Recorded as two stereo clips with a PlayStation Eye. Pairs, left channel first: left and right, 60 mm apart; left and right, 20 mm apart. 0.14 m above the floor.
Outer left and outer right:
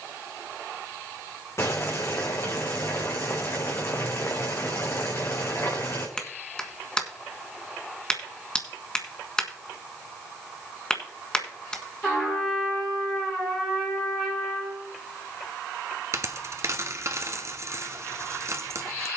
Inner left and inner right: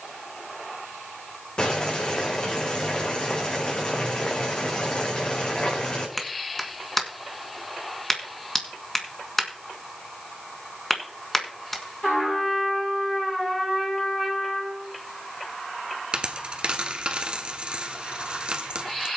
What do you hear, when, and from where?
1.6 s boiling: 50° left (ahead or behind), 2.5 m
6.2 s a clap: 10° left (ahead or behind), 1.5 m
12.0 s a trumpet: 5° left (ahead or behind), 7 m
16.1 s a dropped coin: 55° right (ahead or behind), 1.1 m